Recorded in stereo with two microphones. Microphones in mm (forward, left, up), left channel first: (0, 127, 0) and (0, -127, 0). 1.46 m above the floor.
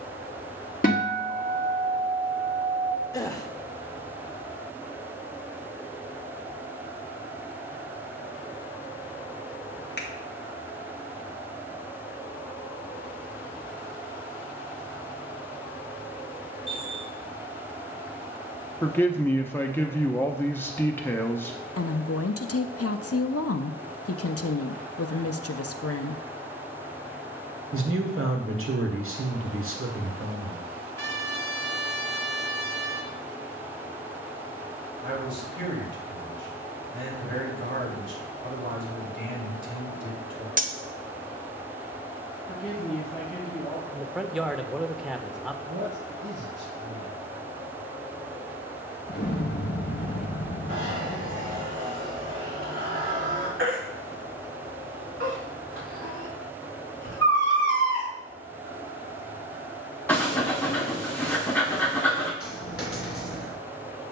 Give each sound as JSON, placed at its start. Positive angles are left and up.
{"t": 0.8, "sound": "a guitar", "side_deg": 35, "distance_m": 1.4}
{"t": 3.1, "sound": "a gasp", "side_deg": 15, "distance_m": 0.6}
{"t": 10.0, "sound": "a finger snap", "side_deg": 45, "distance_m": 1.0}
{"t": 16.7, "sound": "a chime", "side_deg": 25, "distance_m": 4.0}
{"t": 18.8, "sound": "a man speaking", "side_deg": 10, "distance_m": 0.6}
{"t": 21.8, "sound": "a woman speaking", "side_deg": 70, "distance_m": 0.5}
{"t": 27.7, "sound": "a man speaking", "side_deg": -60, "distance_m": 1.2}
{"t": 31.0, "sound": "a trumpet", "side_deg": 10, "distance_m": 1.2}
{"t": 35.0, "sound": "a man speaking", "side_deg": -50, "distance_m": 2.5}
{"t": 40.6, "sound": "cutlery clinking", "side_deg": -35, "distance_m": 0.6}
{"t": 42.5, "sound": "a man speaking", "side_deg": 0, "distance_m": 4.0}
{"t": 43.9, "sound": "a man speaking", "side_deg": -5, "distance_m": 0.6}
{"t": 45.6, "sound": "a man speaking", "side_deg": -45, "distance_m": 1.8}
{"t": 49.1, "sound": "an explosion", "side_deg": 45, "distance_m": 0.7}
{"t": 50.7, "sound": "a zipper", "side_deg": -50, "distance_m": 3.0}
{"t": 53.6, "sound": "a baby crying", "side_deg": -55, "distance_m": 2.0}
{"t": 60.1, "sound": "breathing", "side_deg": 10, "distance_m": 2.5}
{"t": 62.4, "sound": "a dropped coin", "side_deg": 60, "distance_m": 2.5}